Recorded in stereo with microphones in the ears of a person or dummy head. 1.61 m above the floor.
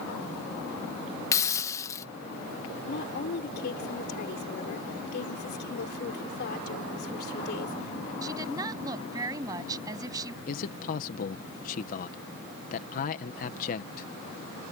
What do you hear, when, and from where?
1.3 s a hiss: 15° left (ahead or behind)
2.9 s a woman speaking: 55° left (ahead or behind)
8.2 s a woman speaking: 20° right (ahead or behind)
10.5 s a man speaking: 50° left (ahead or behind)